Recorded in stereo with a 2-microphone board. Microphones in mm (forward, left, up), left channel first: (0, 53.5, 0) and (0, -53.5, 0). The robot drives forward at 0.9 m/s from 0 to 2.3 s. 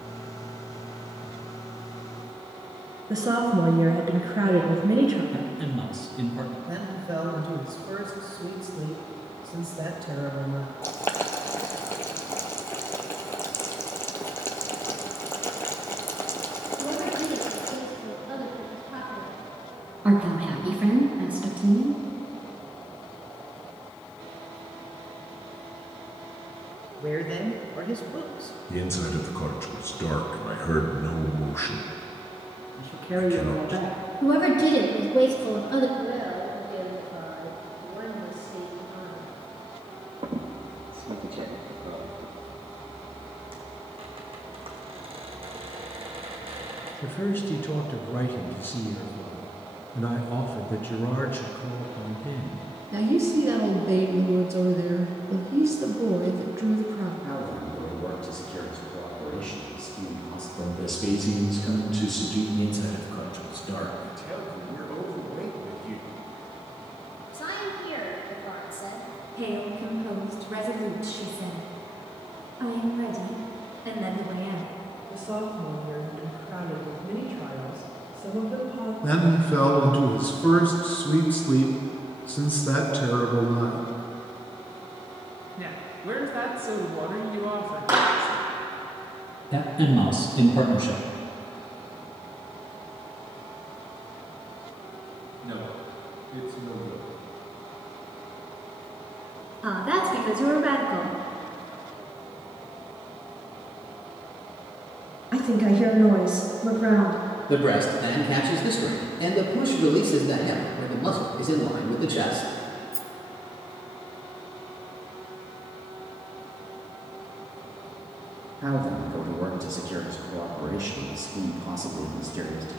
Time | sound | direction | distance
3.1 | a woman speaking | 35° right (ahead or behind) | 1.3 m
5.3 | a man speaking | 5° left (ahead or behind) | 1.4 m
6.7 | a man speaking | 40° right (ahead or behind) | 2.5 m
10.8 | boiling | 25° left (ahead or behind) | 0.6 m
16.8 | a woman speaking | centre (ahead or behind) | 2.5 m
20.0 | a woman speaking | 15° right (ahead or behind) | 2 m
27.0 | a man speaking | 10° left (ahead or behind) | 1.1 m
28.7 | a man speaking | 25° left (ahead or behind) | 1.1 m
32.8 | a man speaking | 30° right (ahead or behind) | 1.7 m
34.2 | a woman speaking | 40° left (ahead or behind) | 2.5 m
36.0 | a woman speaking | 20° right (ahead or behind) | 1.5 m
40.2 | a squeak | 60° right (ahead or behind) | 1.3 m
47.0 | a man speaking | 20° left (ahead or behind) | 1.1 m
52.9 | a woman speaking | 25° right (ahead or behind) | 1.3 m
57.2 | a man speaking | 10° left (ahead or behind) | 3 m
60.6 | a man speaking | 5° left (ahead or behind) | 2.5 m
62.5 | a man speaking | 45° left (ahead or behind) | 2 m
64.0 | a man speaking | centre (ahead or behind) | 3 m
67.3 | a woman speaking | 55° left (ahead or behind) | 2 m
69.4 | a woman speaking | 30° right (ahead or behind) | 1.2 m
75.1 | a woman speaking | 20° right (ahead or behind) | 3.5 m
79.0 | a man speaking | 15° left (ahead or behind) | 1.5 m
85.6 | a woman speaking | 20° right (ahead or behind) | 1.3 m
87.9 | a clap | 30° right (ahead or behind) | 3 m
89.5 | a man speaking | 45° left (ahead or behind) | 2.0 m
95.4 | a man speaking | 45° right (ahead or behind) | 2.5 m
99.6 | a woman speaking | 10° right (ahead or behind) | 1.3 m
105.3 | a woman speaking | 10° right (ahead or behind) | 2 m
107.5 | a man speaking | 50° left (ahead or behind) | 2.5 m
112.9 | a rattle | 30° left (ahead or behind) | 0.6 m
118.6 | a man speaking | 35° right (ahead or behind) | 2.0 m